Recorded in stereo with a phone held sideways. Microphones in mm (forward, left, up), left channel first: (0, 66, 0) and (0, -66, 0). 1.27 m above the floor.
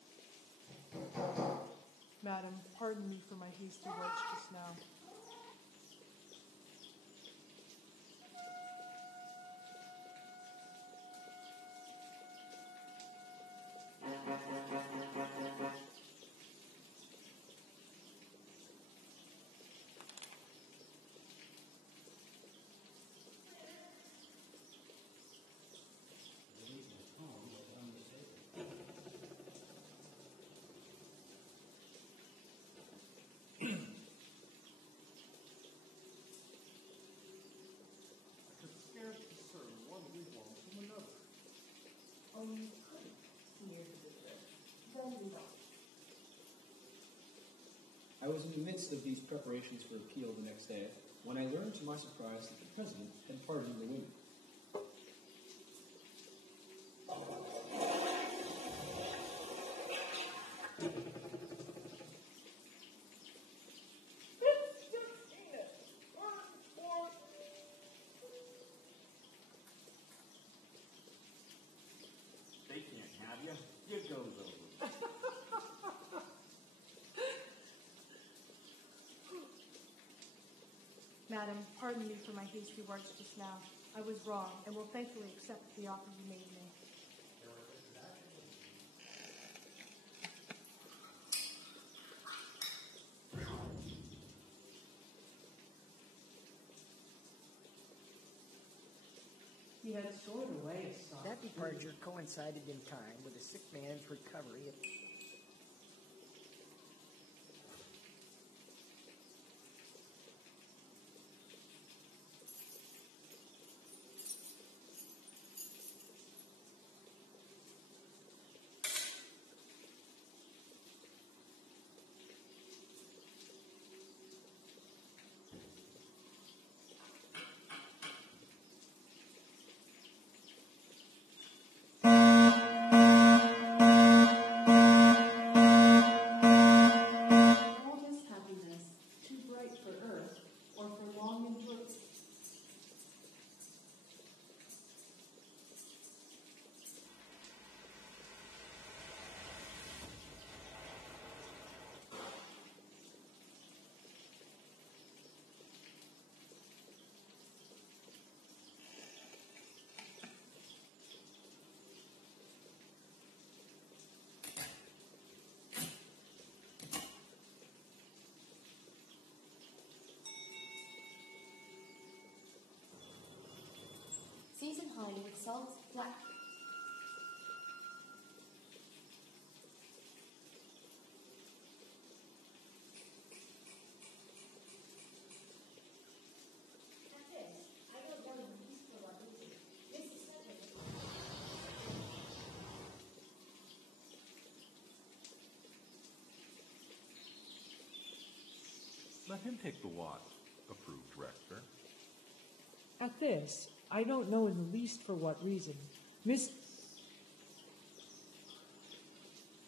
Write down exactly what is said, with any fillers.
Madam, pardon me for my hasty words just now. Oh, you could, sneered the visitor. Then leave off. I was in the midst of these preparations for appeal the next day when I learned to my surprise that the president had pardoned the women. They can't have you. Your goes over. Madam, pardon me for my hasty words just now. I was wrong, and will thankfully accept the offer you made me. He had stored away a soft That departure food. coincided in time with the sick man's recovery of season highly with salt, black. Let him take the watch, approved Rector. At this, I don't know in the least for what reason, Miss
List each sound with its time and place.
0.7 s hammering: centre (ahead or behind), 8.5 m
2.2 s a woman speaking: 40° left (ahead or behind), 0.7 m
3.8 s a cat meowing: 15° left (ahead or behind), 0.6 m
8.2 s a trumpet: 45° right (ahead or behind), 1.0 m
14.0 s a violin: 55° right (ahead or behind), 0.7 m
20.0 s a pop: 50° right (ahead or behind), 0.8 m
23.5 s singing: 25° left (ahead or behind), 8 m
26.5 s a man speaking: 85° right, 6 m
28.5 s cutlery clinking: 5° right (ahead or behind), 1.4 m
33.6 s throat clearing: 65° right (ahead or behind), 0.8 m
36.9 s a rattle: 70° left (ahead or behind), 3 m
38.5 s a man speaking: 5° left (ahead or behind), 1.2 m
42.3 s a woman speaking: 40° left (ahead or behind), 8 m
48.2 s a man speaking: 80° right, 1.4 m
54.8 s tapping: 35° left (ahead or behind), 0.5 m
57.1 s a toilet flushing: 55° right (ahead or behind), 1.0 m
60.8 s cutlery clinking: 25° left (ahead or behind), 1.3 m
64.4 s a shout: 80° left, 1.0 m
67.2 s a chime: centre (ahead or behind), 1.9 m
72.7 s a man speaking: 25° left (ahead or behind), 1.8 m
74.8 s a giggle: 40° right (ahead or behind), 1.0 m
81.3 s a woman speaking: 15° right (ahead or behind), 1.1 m
87.4 s a man speaking: 5° right (ahead or behind), 3 m
89.0 s a squeak: 10° right (ahead or behind), 0.5 m
90.6 s chewing: 25° left (ahead or behind), 3.5 m
93.3 s an explosion: 15° right (ahead or behind), 2.5 m
99.8 s a woman speaking: 5° left (ahead or behind), 2 m
101.2 s a man speaking: 20° left (ahead or behind), 0.5 m
104.8 s a chime: 65° left (ahead or behind), 2 m
107.5 s a squeak: 30° left (ahead or behind), 2.5 m
112.5 s keys jangling: 55° right (ahead or behind), 1.2 m
118.8 s a camera shutter: 5° left (ahead or behind), 3.5 m
125.5 s knocking: 15° left (ahead or behind), 8 m
132.0 s a fire alarm: 20° right (ahead or behind), 4 m
137.6 s a woman speaking: 80° left, 2.5 m
141.9 s breathing: 10° right (ahead or behind), 4 m
147.1 s a whoosh: 15° right (ahead or behind), 1.9 m
152.1 s a gunshot: 40° left (ahead or behind), 4 m
158.8 s a squeak: 15° left (ahead or behind), 1.7 m
164.4 s tearing paper: 35° left (ahead or behind), 1.6 m
170.2 s a bell: 30° left (ahead or behind), 1.1 m
172.9 s a squeak: 40° right (ahead or behind), 0.6 m
174.5 s a woman speaking: 40° left (ahead or behind), 1.6 m
176.2 s a flute: 70° left (ahead or behind), 1.4 m
182.9 s scissors: 10° left (ahead or behind), 8.5 m
187.1 s a woman speaking: 70° right (ahead or behind), 6.5 m
190.8 s a bird: 40° left (ahead or behind), 6 m
197.2 s a bird: 65° left (ahead or behind), 3.5 m
199.3 s a man speaking: 5° left (ahead or behind), 0.6 m
203.0 s a woman speaking: 50° left (ahead or behind), 0.5 m
206.6 s whispering: 80° left, 6.5 m